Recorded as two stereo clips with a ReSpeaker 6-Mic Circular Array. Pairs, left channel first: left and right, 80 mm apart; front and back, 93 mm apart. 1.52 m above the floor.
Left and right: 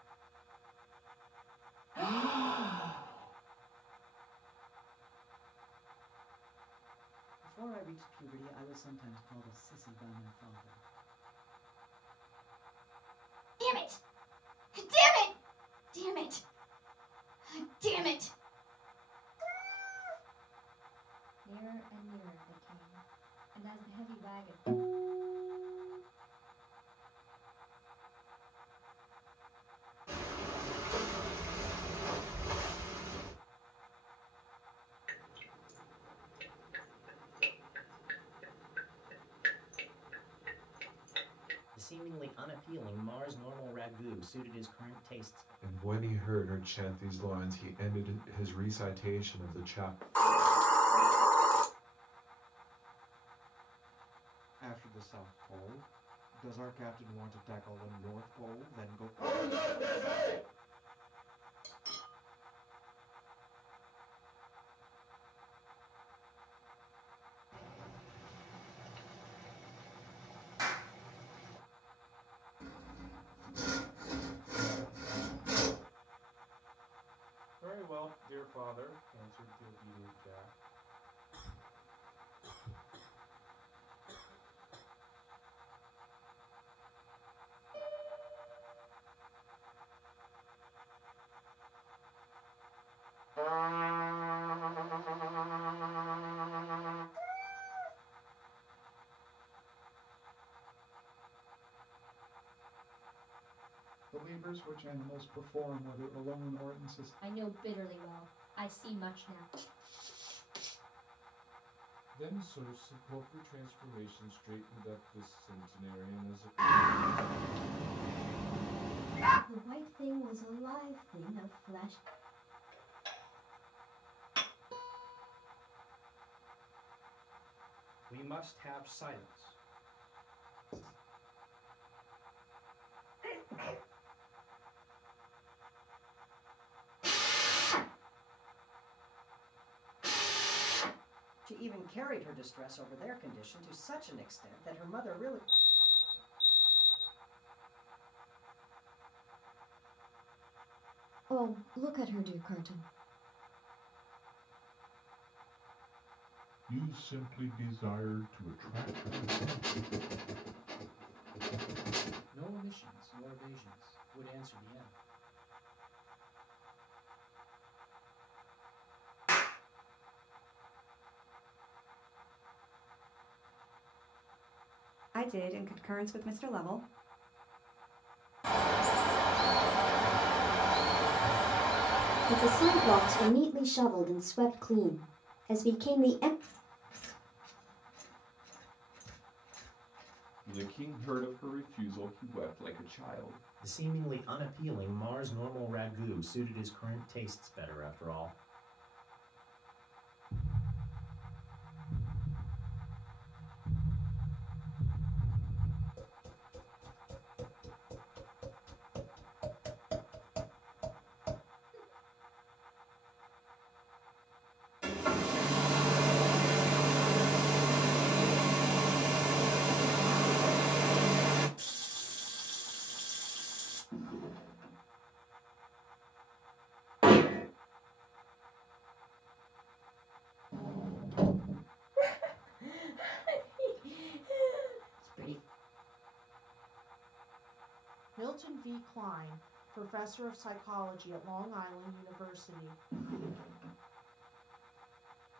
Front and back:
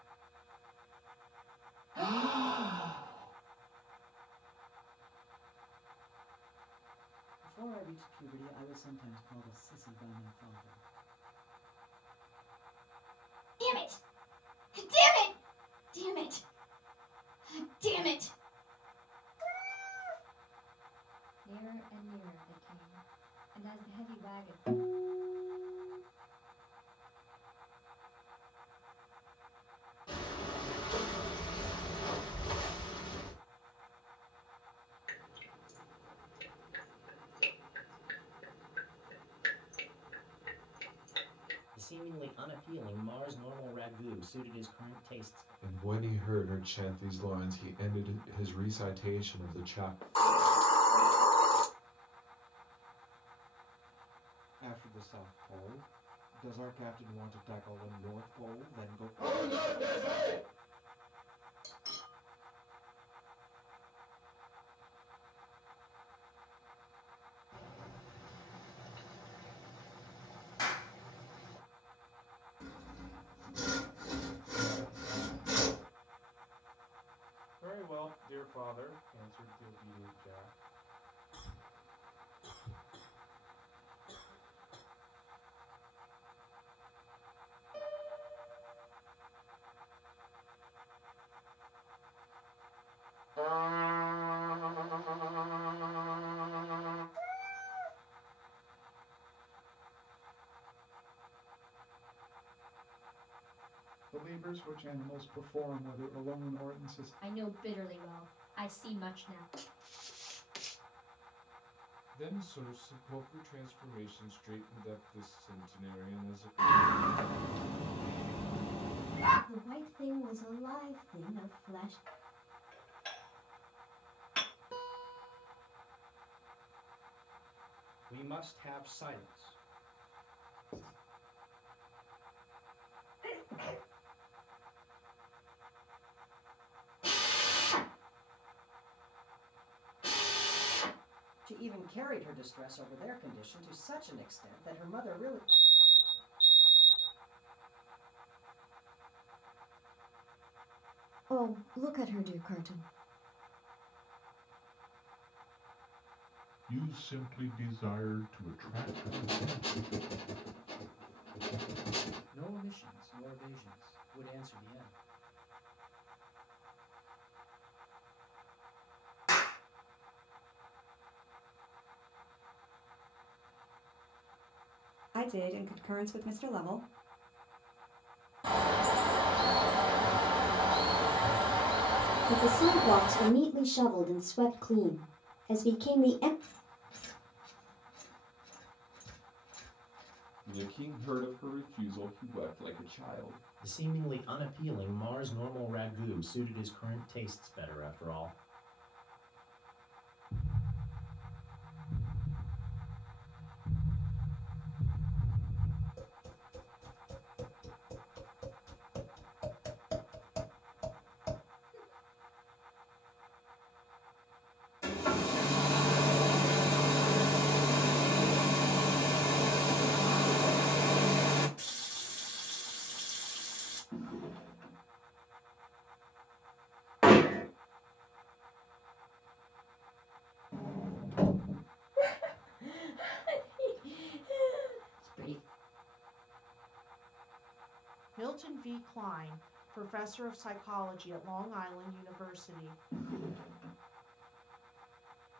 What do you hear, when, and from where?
1.9 s a gasp: 150° left, 0.8 m
7.4 s a man speaking: 10° left, 0.8 m
13.6 s a shout: straight ahead, 1.2 m
19.4 s a cat meowing: 100° right, 1.7 m
21.4 s a woman speaking: 45° right, 1.0 m
24.7 s a guitar: 90° left, 0.8 m
30.1 s breathing: 30° right, 0.9 m
35.1 s dripping: 25° right, 1.2 m
41.7 s a man speaking: 170° right, 0.7 m
45.6 s a man speaking: 155° right, 0.8 m
50.0 s a hiss: 15° left, 0.7 m
54.6 s a man speaking: straight behind, 0.9 m
59.2 s a shout: 135° left, 0.7 m
61.6 s cutlery clinking: 140° right, 0.8 m
67.5 s boiling: 15° right, 1.6 m
70.6 s a clap: 50° right, 1.1 m
72.6 s sawing: 105° right, 1.3 m
77.6 s a man speaking: 45° right, 1.0 m
81.3 s a cough: 20° right, 1.0 m
87.7 s a piano: 90° right, 1.0 m
93.4 s a trumpet: 165° left, 0.7 m
97.1 s a cat meowing: 90° right, 0.9 m
104.1 s a man speaking: 100° right, 1.0 m
107.2 s a woman speaking: 90° right, 1.2 m
109.5 s writing: 90° right, 0.5 m
112.1 s a man speaking: 85° right, 1.3 m
116.6 s a scream: 5° left, 1.1 m
119.5 s a woman speaking: 80° right, 1.3 m
122.1 s dishes clattering: 80° right, 1.3 m
124.7 s a guitar: 105° right, 0.6 m
128.1 s a man speaking: 155° right, 0.9 m
130.7 s writing: 70° right, 0.6 m
133.2 s a sneeze: 25° right, 0.7 m
137.0 s a drill: straight ahead, 1.0 m
141.5 s a man speaking: 175° left, 0.8 m
145.5 s a fire alarm: 30° right, 1.1 m
151.3 s a woman speaking: 120° right, 0.5 m
156.7 s a man speaking: 85° right, 1.3 m
158.6 s breathing: 10° left, 0.6 m
162.3 s a man speaking: 55° right, 0.8 m
169.3 s a clap: 35° left, 0.7 m
175.1 s a woman speaking: 165° right, 0.6 m
178.4 s a bird: 175° left, 0.9 m
182.3 s a woman speaking: straight ahead, 0.8 m
186.4 s a squeak: 20° left, 0.8 m
190.5 s a man speaking: 165° left, 0.8 m
193.6 s a man speaking: 40° right, 0.8 m
200.3 s an explosion: 95° right, 0.7 m
206.0 s tapping: 40° right, 1.3 m
211.7 s a giggle: 5° right, 1.1 m
214.8 s a hair dryer: 25° right, 1.1 m
221.6 s a running tap: 75° right, 1.3 m
223.9 s a drawer: 80° left, 1.0 m
227.0 s hammering: 90° right, 0.7 m
230.5 s a sliding door: 70° right, 0.5 m
232.0 s laughter: 45° right, 0.6 m
238.2 s a woman speaking: 100° right, 0.5 m
242.9 s a drawer: 45° right, 0.7 m